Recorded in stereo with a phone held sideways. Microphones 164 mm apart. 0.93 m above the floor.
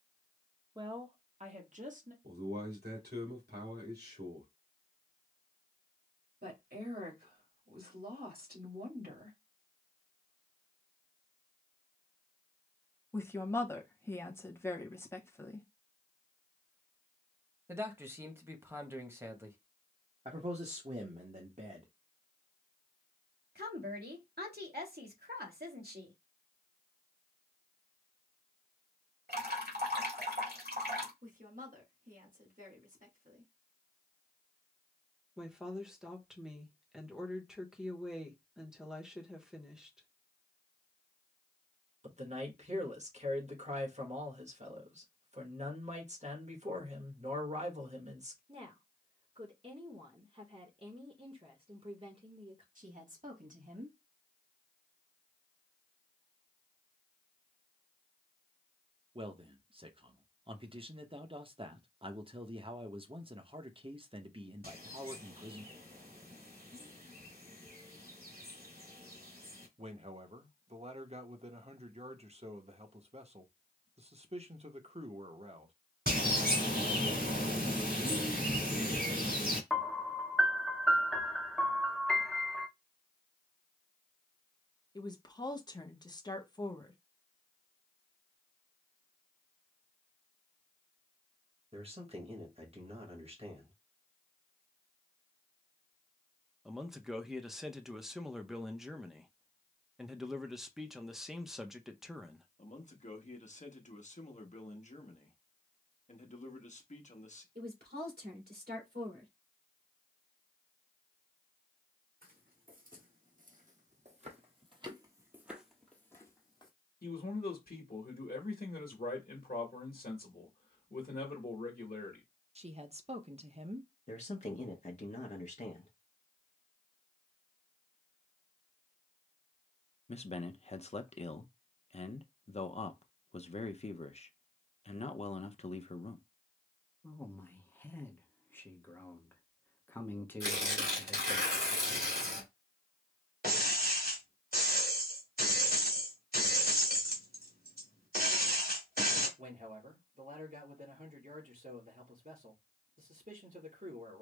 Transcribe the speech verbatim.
Well, I had just... Otherwise their term of power is short. But Eric was lost in wonder. With your mother, he answered very respectfully. The doctor seemed to be pondering sadly. I propose a swim and then bed. Come, Bertie. Auntie Essie's cross, isn't she? With your mother, he answered very respectfully. My father stopped me and ordered Turkey away until I should have finished. But the knight peerless carried the cry from all his fellows, for none might stand before him, nor rival him in... Now, could anyone have had any interest in preventing the... She had spoken to him. Well then, said Connell, on petition that thou dost that, I will tell thee how I was once in a harder case than to be in by power in prison. When, however, the latter got within a hundred yards or so of the helpless vessel, the suspicions of the crew were aroused. It was Paul's turn to start forward. There is something in it I do not understand. A month ago he had assented to a similar bill in Germany, and had delivered a speech on the same subject at Turin. A month ago he had assented to a similar bill in Germany, and had delivered a speech on this. It was Paul's turn to start forward. He was one of those people who do everything that is right and proper and sensible, with inevitable regularity. She had spoken to him. There is something in it I do not understand. Miss Bennet had slept ill, and, though up, was very feverish, and not well enough to leave her room. Oh, my head, she groaned, coming to... When, however, the latter got within a hundred yards or so of the helpless vessel, the suspicions of the crew were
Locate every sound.
0.8 s a woman speaking: 25° right (ahead or behind), 0.9 m; by 2.1 s 55° right (ahead or behind), 1.3 m
2.2 s a man speaking: 80° right, 2.0 m
6.4 s a woman speaking: 70° right (ahead or behind), 2 m
13.1 s a woman speaking: 15° left (ahead or behind), 1.0 m
17.7 s a man speaking: 15° right (ahead or behind), 0.9 m
20.2 s a man speaking: 45° right (ahead or behind), 0.8 m
23.6 s a woman speaking: 80° right, 1.7 m
29.3 s dripping: 80° right, 1.9 m
31.2 s a woman speaking: 55° right (ahead or behind), 1.6 m
35.4 s a woman speaking: 5° right (ahead or behind), 0.9 m
42.0 s a man speaking: 45° right (ahead or behind), 1.4 m
48.5 s a woman speaking: 35° right (ahead or behind), 0.9 m
52.8 s a woman speaking: 55° right (ahead or behind), 1.4 m
59.1 s a man speaking: 35° right (ahead or behind), 0.7 m
64.6 s a bird: 65° right (ahead or behind), 1.5 m
69.8 s a man speaking: 40° right (ahead or behind), 0.8 m
76.1 s a bird: 65° right (ahead or behind), 2 m
79.7 s a piano: centre (ahead or behind), 0.6 m
85.0 s a woman speaking: 25° left (ahead or behind), 0.7 m
91.7 s a man speaking: 40° right (ahead or behind), 1.3 m
96.7 s a man speaking: 5° right (ahead or behind), 0.6 m
102.6 s a man speaking: 45° left (ahead or behind), 0.9 m
107.5 s a woman speaking: 75° right (ahead or behind), 2 m
112.2 s footsteps: 65° right (ahead or behind), 2 m; by 116.7 s 30° left (ahead or behind), 1.2 m
117.0 s a man speaking: 60° left (ahead or behind), 1.2 m
122.5 s a woman speaking: 40° right (ahead or behind), 0.6 m
124.1 s a man speaking: 45° left (ahead or behind), 0.7 m
130.1 s a man speaking: 40° left (ahead or behind), 0.5 m
137.0 s a man speaking: 10° left (ahead or behind), 0.7 m
140.4 s tearing paper: 75° right (ahead or behind), 1.8 m
143.4 s breaking glass: 65° right (ahead or behind), 1.7 m
149.4 s a man speaking: 55° right (ahead or behind), 3 m